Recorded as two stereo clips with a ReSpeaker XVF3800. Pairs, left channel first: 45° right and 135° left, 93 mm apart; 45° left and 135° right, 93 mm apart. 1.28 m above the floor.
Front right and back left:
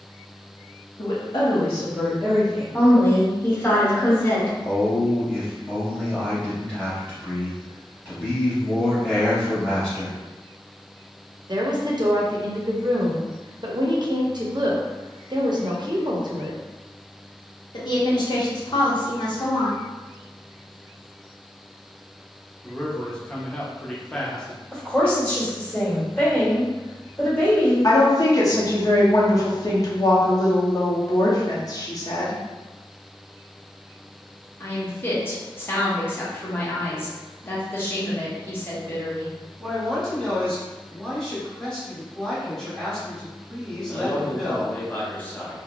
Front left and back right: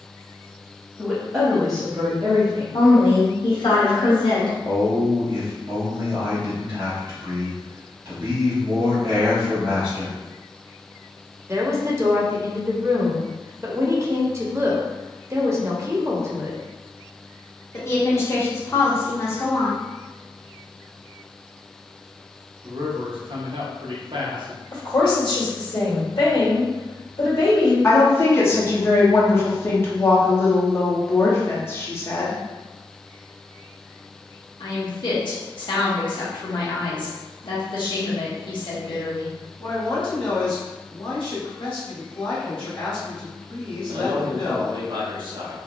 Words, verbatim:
He would utterly subvert everything. Only he sought his consent. Oh, if only I didn't have to breathe, to leave more air for master. There was the door at the end of the room, but when he came to look, there was no keyhole to it. But the administration's policy must go on. The river is coming up pretty fast. Of course it's just the same thing, but a baby... I don't think it's such a very wonderful thing to walk a little low board fence, she said. I am fit, sound except for my eyes. That's the shame of it, he said bitterly. What I want to know is, why should Creston Flycatcher ask you to please... I don't know if I decide.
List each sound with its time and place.
1.0 s a woman speaking: 45° right, 0.7 m; by 2.6 s 135° right, 1.3 m
2.7 s a woman speaking: 20° left, 1.0 m
4.6 s a man speaking: 115° right, 1.0 m
11.5 s a woman speaking: 165° left, 0.5 m
17.7 s a woman speaking: 15° right, 0.8 m
22.6 s a man speaking: 125° right, 0.7 m
24.7 s a woman speaking: 30° left, 1.4 m
27.8 s a woman speaking: 10° right, 0.7 m
34.6 s a woman speaking: 20° left, 0.9 m
39.6 s a man speaking: 40° left, 1.4 m
43.9 s a man speaking: 115° right, 0.8 m